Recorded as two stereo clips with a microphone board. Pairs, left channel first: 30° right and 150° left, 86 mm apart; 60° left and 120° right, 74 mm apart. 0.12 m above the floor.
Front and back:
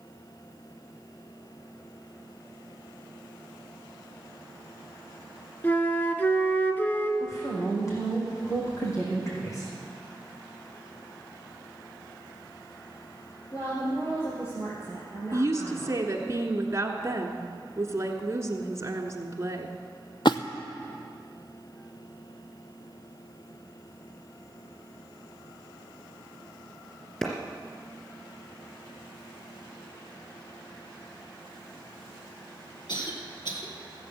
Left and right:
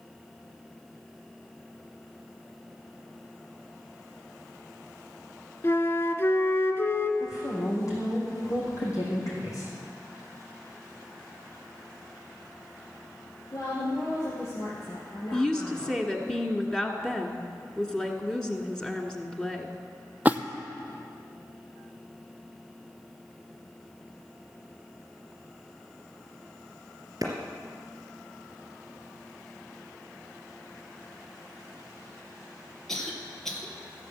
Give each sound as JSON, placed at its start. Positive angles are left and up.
{"t": 5.6, "sound": "a flute", "azimuth_deg": 25, "distance_m": 0.8}
{"t": 7.2, "sound": "a woman speaking", "azimuth_deg": 20, "distance_m": 6.0}
{"t": 13.5, "sound": "a woman speaking", "azimuth_deg": 20, "distance_m": 3.0}
{"t": 15.3, "sound": "a woman speaking", "azimuth_deg": 135, "distance_m": 1.3}
{"t": 20.2, "sound": "a splash", "azimuth_deg": -55, "distance_m": 0.6}
{"t": 27.2, "sound": "a clap", "azimuth_deg": -110, "distance_m": 2.5}
{"t": 32.9, "sound": "a cough", "azimuth_deg": -25, "distance_m": 3.5}